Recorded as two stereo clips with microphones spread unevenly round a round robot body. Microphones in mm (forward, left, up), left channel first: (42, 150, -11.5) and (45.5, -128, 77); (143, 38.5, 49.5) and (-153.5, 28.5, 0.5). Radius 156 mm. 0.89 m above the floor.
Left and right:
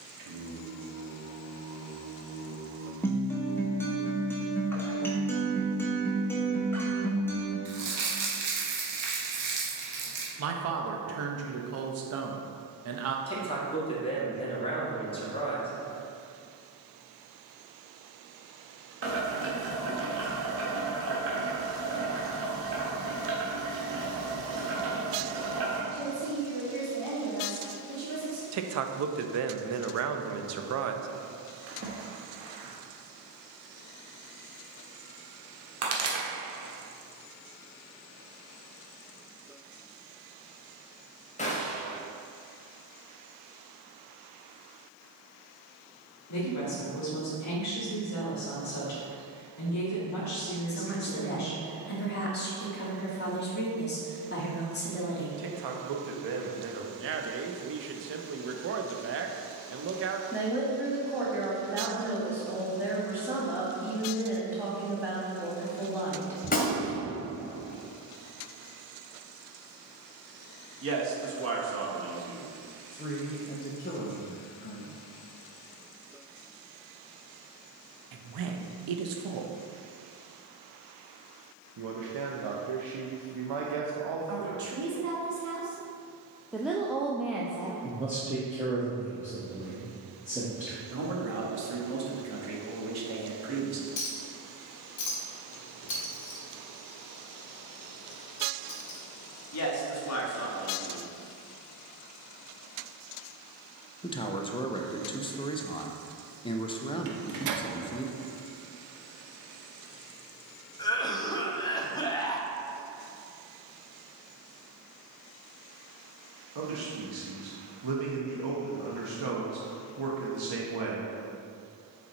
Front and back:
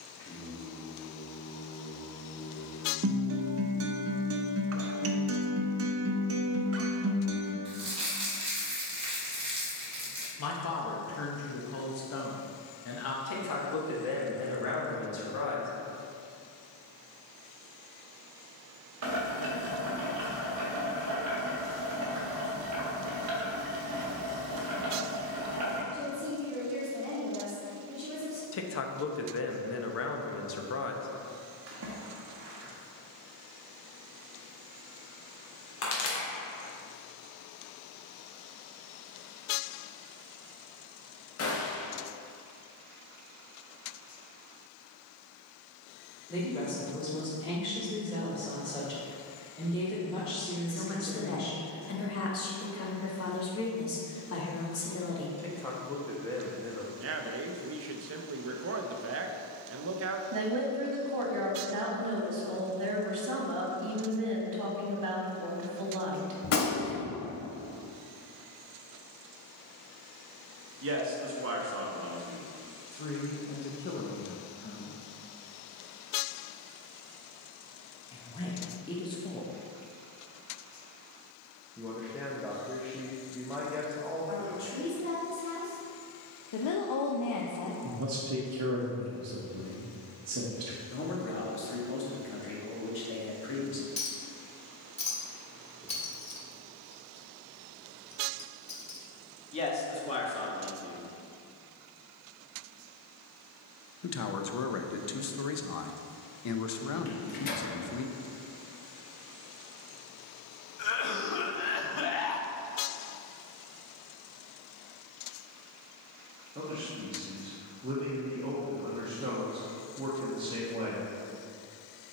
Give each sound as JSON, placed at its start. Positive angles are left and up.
{"t": 0.2, "sound": "singing", "azimuth_deg": -80, "distance_m": 1.4}
{"t": 3.0, "sound": "a guitar", "azimuth_deg": 160, "distance_m": 0.7}
{"t": 7.7, "sound": "crumpling", "azimuth_deg": -115, "distance_m": 1.7}
{"t": 10.4, "sound": "a man speaking", "azimuth_deg": -45, "distance_m": 0.7}
{"t": 13.3, "sound": "a man speaking", "azimuth_deg": 25, "distance_m": 1.5}
{"t": 19.0, "sound": "boiling", "azimuth_deg": -140, "distance_m": 1.5}
{"t": 25.9, "sound": "a woman speaking", "azimuth_deg": -115, "distance_m": 2.5}
{"t": 28.5, "sound": "a man speaking", "azimuth_deg": -50, "distance_m": 0.7}
{"t": 31.7, "sound": "a splash", "azimuth_deg": -140, "distance_m": 1.3}
{"t": 35.8, "sound": "a pop", "azimuth_deg": -50, "distance_m": 1.6}
{"t": 41.4, "sound": "a gunshot", "azimuth_deg": 40, "distance_m": 1.3}
{"t": 46.3, "sound": "a woman speaking", "azimuth_deg": 75, "distance_m": 1.7}
{"t": 50.7, "sound": "a woman speaking", "azimuth_deg": 45, "distance_m": 1.8}
{"t": 55.4, "sound": "a man speaking", "azimuth_deg": -85, "distance_m": 1.1}
{"t": 57.0, "sound": "a man speaking", "azimuth_deg": -145, "distance_m": 0.6}
{"t": 60.3, "sound": "a woman speaking", "azimuth_deg": 180, "distance_m": 1.4}
{"t": 66.4, "sound": "a gunshot", "azimuth_deg": 25, "distance_m": 1.3}
{"t": 70.8, "sound": "a man speaking", "azimuth_deg": -140, "distance_m": 1.2}
{"t": 72.9, "sound": "a man speaking", "azimuth_deg": 60, "distance_m": 0.8}
{"t": 78.1, "sound": "a woman speaking", "azimuth_deg": -80, "distance_m": 0.7}
{"t": 81.8, "sound": "a man speaking", "azimuth_deg": -100, "distance_m": 0.7}
{"t": 84.3, "sound": "a woman speaking", "azimuth_deg": -60, "distance_m": 1.4}
{"t": 86.5, "sound": "a woman speaking", "azimuth_deg": 10, "distance_m": 0.7}
{"t": 87.8, "sound": "a man speaking", "azimuth_deg": 175, "distance_m": 0.8}
{"t": 90.9, "sound": "a man speaking", "azimuth_deg": -55, "distance_m": 1.5}
{"t": 94.0, "sound": "a clink", "azimuth_deg": 70, "distance_m": 1.5}
{"t": 99.5, "sound": "a man speaking", "azimuth_deg": 75, "distance_m": 1.5}
{"t": 104.0, "sound": "a man speaking", "azimuth_deg": 35, "distance_m": 0.7}
{"t": 107.0, "sound": "a microwave", "azimuth_deg": -65, "distance_m": 0.9}
{"t": 110.8, "sound": "a cough", "azimuth_deg": 25, "distance_m": 0.9}
{"t": 116.5, "sound": "a man speaking", "azimuth_deg": -110, "distance_m": 1.0}